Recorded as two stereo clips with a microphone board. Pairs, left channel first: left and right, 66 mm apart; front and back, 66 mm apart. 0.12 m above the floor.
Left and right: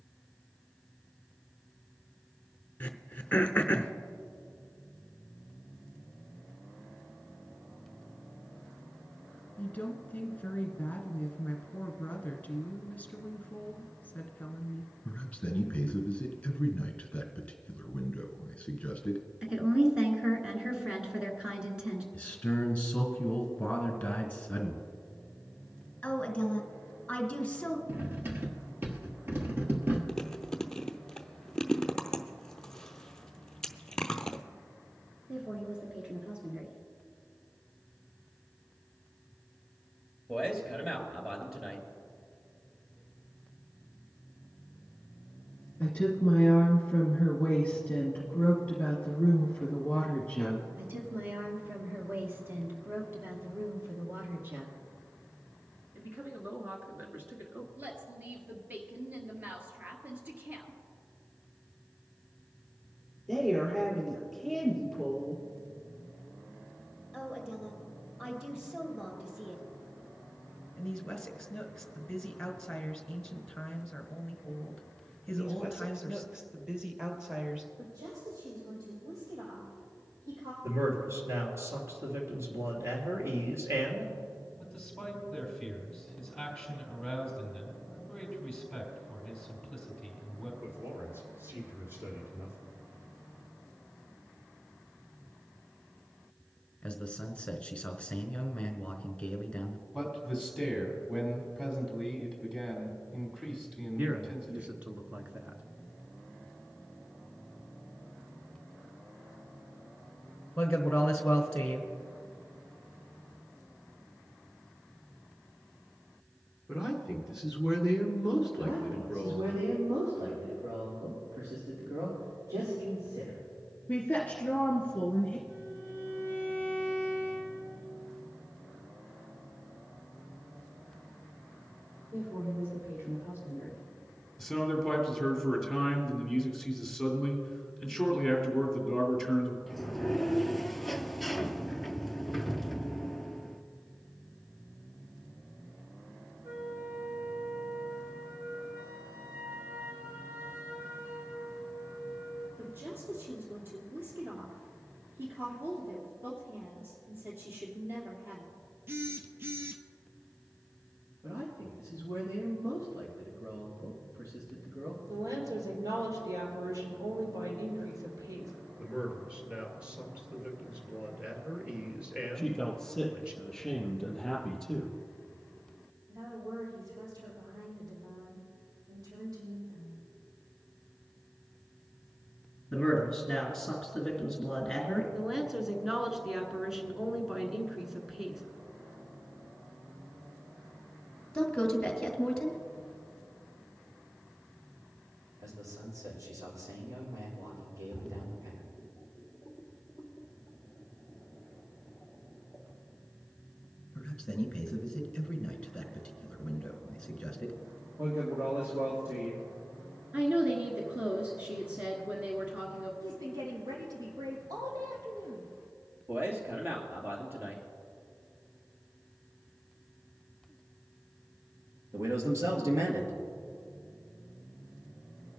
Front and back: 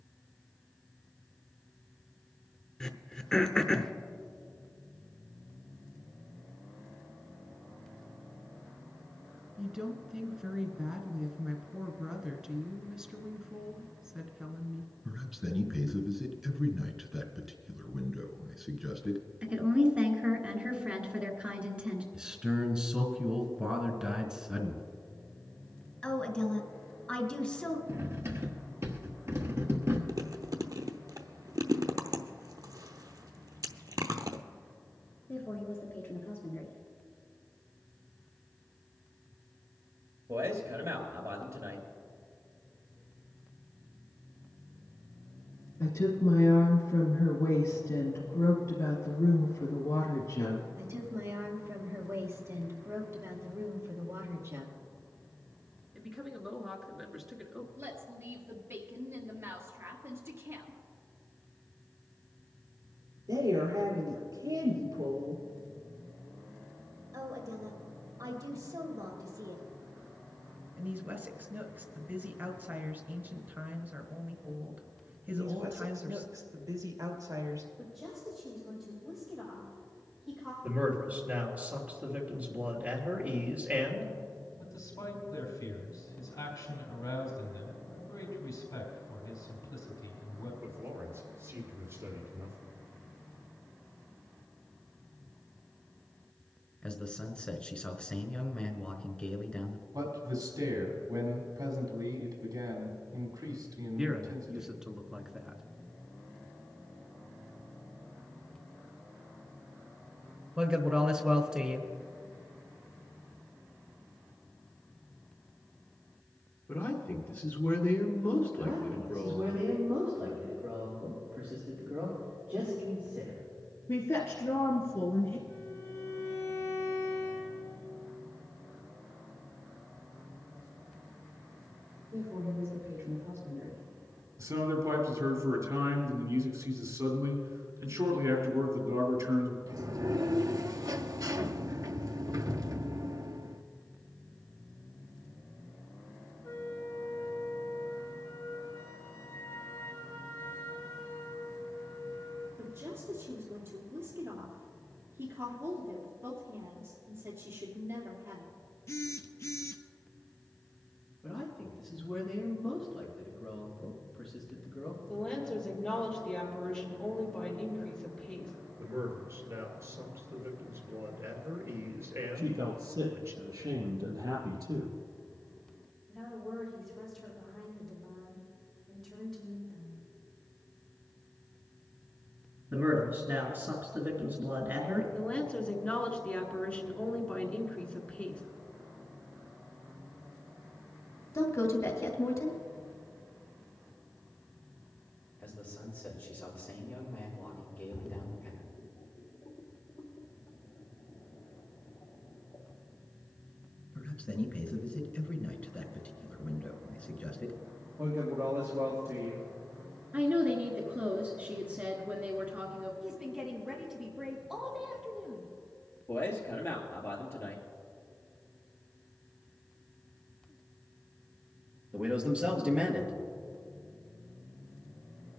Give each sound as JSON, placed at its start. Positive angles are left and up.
{"t": 2.8, "sound": "throat clearing", "azimuth_deg": 70, "distance_m": 0.7}
{"t": 9.6, "sound": "a woman speaking", "azimuth_deg": 110, "distance_m": 1.2}
{"t": 15.1, "sound": "a man speaking", "azimuth_deg": 100, "distance_m": 1.2}
{"t": 19.4, "sound": "a woman speaking", "azimuth_deg": -140, "distance_m": 1.7}
{"t": 22.1, "sound": "a man speaking", "azimuth_deg": 125, "distance_m": 1.2}
{"t": 26.0, "sound": "a woman speaking", "azimuth_deg": 50, "distance_m": 1.4}
{"t": 27.9, "sound": "cutlery clinking", "azimuth_deg": -140, "distance_m": 1.3}
{"t": 30.1, "sound": "chewing", "azimuth_deg": 170, "distance_m": 0.7}
{"t": 35.3, "sound": "a woman speaking", "azimuth_deg": -25, "distance_m": 1.6}
{"t": 40.3, "sound": "a man speaking", "azimuth_deg": -170, "distance_m": 2.5}
{"t": 45.8, "sound": "a woman speaking", "azimuth_deg": 20, "distance_m": 2.5}
{"t": 50.8, "sound": "a woman speaking", "azimuth_deg": -140, "distance_m": 2.5}
{"t": 56.0, "sound": "a woman speaking", "azimuth_deg": -95, "distance_m": 1.9}
{"t": 57.8, "sound": "a woman speaking", "azimuth_deg": -145, "distance_m": 1.8}
{"t": 63.3, "sound": "a woman speaking", "azimuth_deg": 180, "distance_m": 5.0}
{"t": 67.1, "sound": "a woman speaking", "azimuth_deg": -170, "distance_m": 3.0}
{"t": 70.8, "sound": "a woman speaking", "azimuth_deg": 165, "distance_m": 1.4}
{"t": 75.3, "sound": "a woman speaking", "azimuth_deg": -165, "distance_m": 2.0}
{"t": 77.8, "sound": "a woman speaking", "azimuth_deg": -90, "distance_m": 4.5}
{"t": 80.6, "sound": "a man speaking", "azimuth_deg": -120, "distance_m": 3.0}
{"t": 84.6, "sound": "a man speaking", "azimuth_deg": 5, "distance_m": 4.0}
{"t": 90.6, "sound": "a man speaking", "azimuth_deg": -135, "distance_m": 4.0}
{"t": 96.8, "sound": "a man speaking", "azimuth_deg": 50, "distance_m": 1.1}
{"t": 99.9, "sound": "a man speaking", "azimuth_deg": -170, "distance_m": 4.0}
{"t": 104.0, "sound": "a man speaking", "azimuth_deg": -110, "distance_m": 1.1}
{"t": 110.6, "sound": "a man speaking", "azimuth_deg": 135, "distance_m": 1.1}
{"t": 116.7, "sound": "a man speaking", "azimuth_deg": -15, "distance_m": 1.6}
{"t": 118.6, "sound": "a man speaking", "azimuth_deg": -115, "distance_m": 5.0}
{"t": 123.9, "sound": "a woman speaking", "azimuth_deg": 30, "distance_m": 1.7}
{"t": 125.5, "sound": "a violin", "azimuth_deg": -35, "distance_m": 5.0}
{"t": 132.1, "sound": "a woman speaking", "azimuth_deg": -140, "distance_m": 4.0}
{"t": 134.4, "sound": "a man speaking", "azimuth_deg": 180, "distance_m": 2.5}
{"t": 139.7, "sound": "a sliding door", "azimuth_deg": 180, "distance_m": 0.5}
{"t": 146.4, "sound": "a flute", "azimuth_deg": -40, "distance_m": 4.0}
{"t": 152.6, "sound": "a woman speaking", "azimuth_deg": -140, "distance_m": 3.0}
{"t": 158.9, "sound": "a phone buzzing", "azimuth_deg": -40, "distance_m": 0.9}
{"t": 161.2, "sound": "a man speaking", "azimuth_deg": -80, "distance_m": 3.0}
{"t": 165.1, "sound": "a woman speaking", "azimuth_deg": -75, "distance_m": 4.0}
{"t": 168.8, "sound": "a man speaking", "azimuth_deg": -160, "distance_m": 2.0}
{"t": 172.3, "sound": "a man speaking", "azimuth_deg": 175, "distance_m": 3.0}
{"t": 176.1, "sound": "a woman speaking", "azimuth_deg": -85, "distance_m": 4.5}
{"t": 182.7, "sound": "a man speaking", "azimuth_deg": 170, "distance_m": 1.9}
{"t": 185.1, "sound": "a woman speaking", "azimuth_deg": -15, "distance_m": 1.3}
{"t": 191.3, "sound": "a woman speaking", "azimuth_deg": 10, "distance_m": 2.5}
{"t": 195.4, "sound": "a man speaking", "azimuth_deg": -60, "distance_m": 5.0}
{"t": 197.9, "sound": "a splash", "azimuth_deg": -30, "distance_m": 2.5}
{"t": 203.9, "sound": "a man speaking", "azimuth_deg": 30, "distance_m": 1.4}
{"t": 208.0, "sound": "a man speaking", "azimuth_deg": -135, "distance_m": 2.5}
{"t": 210.1, "sound": "a woman speaking", "azimuth_deg": -140, "distance_m": 1.3}
{"t": 213.0, "sound": "a woman speaking", "azimuth_deg": -95, "distance_m": 3.5}
{"t": 216.1, "sound": "a man speaking", "azimuth_deg": -40, "distance_m": 2.5}
{"t": 221.9, "sound": "a man speaking", "azimuth_deg": -110, "distance_m": 2.0}